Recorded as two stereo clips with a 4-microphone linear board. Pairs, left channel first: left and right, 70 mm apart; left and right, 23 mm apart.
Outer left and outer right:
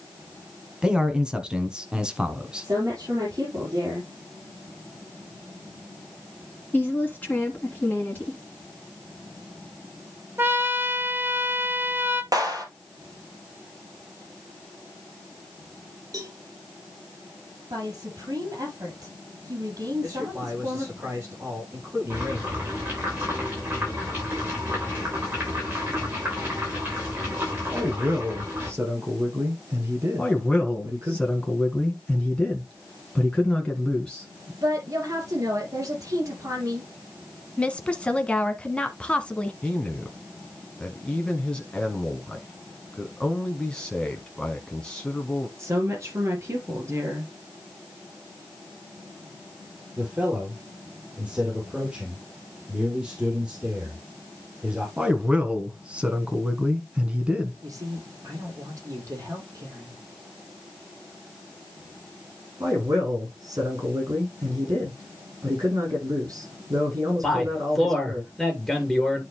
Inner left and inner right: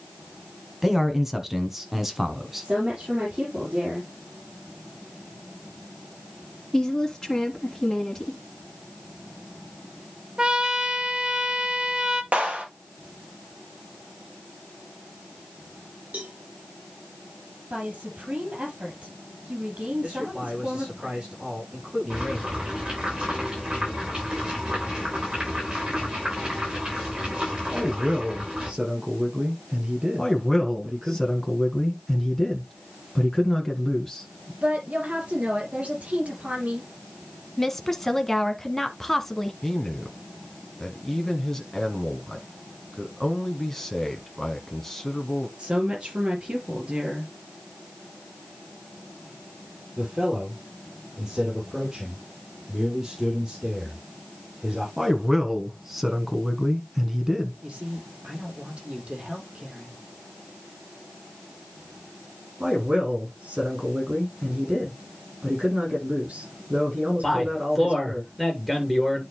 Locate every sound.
0.8 s a man speaking: 10° right (ahead or behind), 1.4 m
2.6 s a woman speaking: 50° right (ahead or behind), 4.5 m
6.7 s a woman speaking: 20° left (ahead or behind), 1.9 m
10.4 s a trumpet: 30° right (ahead or behind), 0.9 m
12.3 s a clap: 55° right (ahead or behind), 3 m
16.1 s a cowbell: 55° right (ahead or behind), 4 m
17.7 s a woman speaking: 60° right (ahead or behind), 4.5 m
20.0 s a man speaking: 40° right (ahead or behind), 8.5 m
22.1 s boiling: 30° right (ahead or behind), 8 m
27.7 s a man speaking: 40° right (ahead or behind), 3 m
30.2 s a man speaking: 10° left (ahead or behind), 1.5 m
34.6 s a woman speaking: 50° right (ahead or behind), 3 m
37.6 s a woman speaking: 15° left (ahead or behind), 1.2 m
39.6 s a man speaking: 10° left (ahead or behind), 1.3 m
45.6 s a woman speaking: 40° right (ahead or behind), 3.5 m
50.0 s a man speaking: 15° right (ahead or behind), 4 m
55.0 s a man speaking: 15° right (ahead or behind), 1.6 m
57.6 s a man speaking: 50° right (ahead or behind), 5.5 m
62.6 s a man speaking: 55° right (ahead or behind), 6.5 m
67.2 s a man speaking: 5° left (ahead or behind), 3 m